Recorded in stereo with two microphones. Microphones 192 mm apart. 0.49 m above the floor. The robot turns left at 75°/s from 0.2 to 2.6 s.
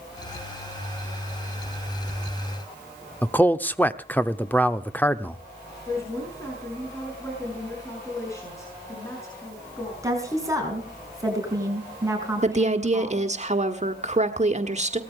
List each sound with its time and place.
3.2 s a man speaking: 10° left (ahead or behind), 0.8 m
5.9 s a woman speaking: 15° left (ahead or behind), 6 m
10.0 s a woman speaking: 15° right (ahead or behind), 5 m
12.4 s a woman speaking: 35° right (ahead or behind), 1.5 m